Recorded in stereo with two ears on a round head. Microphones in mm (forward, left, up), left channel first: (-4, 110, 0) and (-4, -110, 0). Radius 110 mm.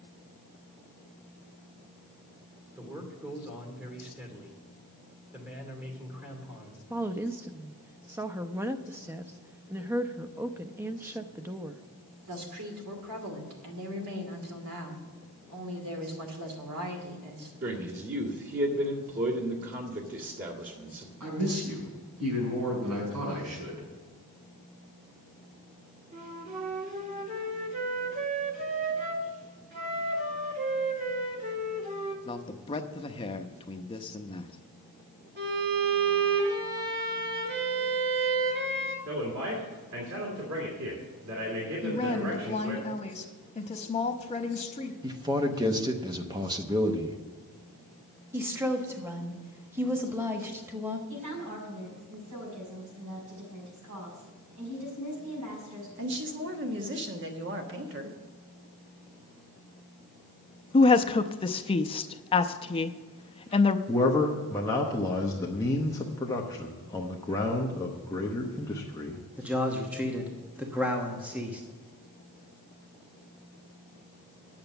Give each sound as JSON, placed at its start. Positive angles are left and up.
{"t": 2.8, "sound": "a man speaking", "side_deg": -5, "distance_m": 2.0}
{"t": 6.9, "sound": "a woman speaking", "side_deg": -10, "distance_m": 0.5}
{"t": 12.3, "sound": "a woman speaking", "side_deg": -65, "distance_m": 2.5}
{"t": 17.6, "sound": "a man speaking", "side_deg": -50, "distance_m": 1.9}
{"t": 21.2, "sound": "a man speaking", "side_deg": -75, "distance_m": 5.5}
{"t": 26.1, "sound": "a flute", "side_deg": -30, "distance_m": 1.4}
{"t": 32.2, "sound": "a man speaking", "side_deg": 20, "distance_m": 0.7}
{"t": 35.4, "sound": "a violin", "side_deg": -40, "distance_m": 2.5}
{"t": 39.0, "sound": "a man speaking", "side_deg": -60, "distance_m": 3.0}
{"t": 41.8, "sound": "a woman speaking", "side_deg": 25, "distance_m": 0.9}
{"t": 45.0, "sound": "a man speaking", "side_deg": -15, "distance_m": 0.9}
{"t": 48.3, "sound": "a woman speaking", "side_deg": -10, "distance_m": 1.4}
{"t": 51.1, "sound": "a woman speaking", "side_deg": -75, "distance_m": 5.5}
{"t": 56.0, "sound": "a woman speaking", "side_deg": -50, "distance_m": 1.5}
{"t": 60.7, "sound": "a woman speaking", "side_deg": 20, "distance_m": 0.5}
{"t": 63.9, "sound": "a man speaking", "side_deg": 15, "distance_m": 0.9}
{"t": 69.4, "sound": "a man speaking", "side_deg": -5, "distance_m": 1.1}